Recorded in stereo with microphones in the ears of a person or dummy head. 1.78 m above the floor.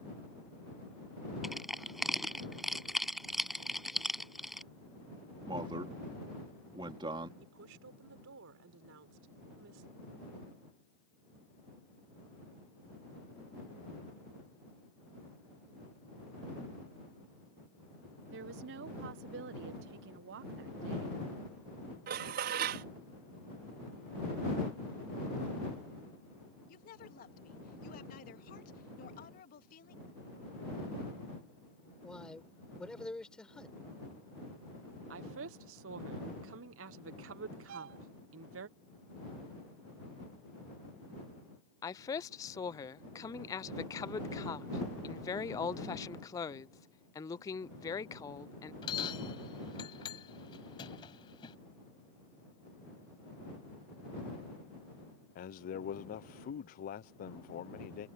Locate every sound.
1.4 s crushing: centre (ahead or behind)
5.5 s a man speaking: 25° right (ahead or behind)
7.4 s a woman speaking: 75° right (ahead or behind)
18.3 s a woman speaking: 60° right (ahead or behind)
22.1 s dishes clattering: 45° right (ahead or behind)
26.7 s a woman speaking: 45° left (ahead or behind)
32.0 s a man speaking: 5° left (ahead or behind)
35.1 s a woman speaking: 75° right (ahead or behind)
37.7 s a violin: 70° right (ahead or behind)
41.8 s a woman speaking: 20° left (ahead or behind)
48.8 s a bell: 25° left (ahead or behind)
55.4 s a man speaking: 45° left (ahead or behind)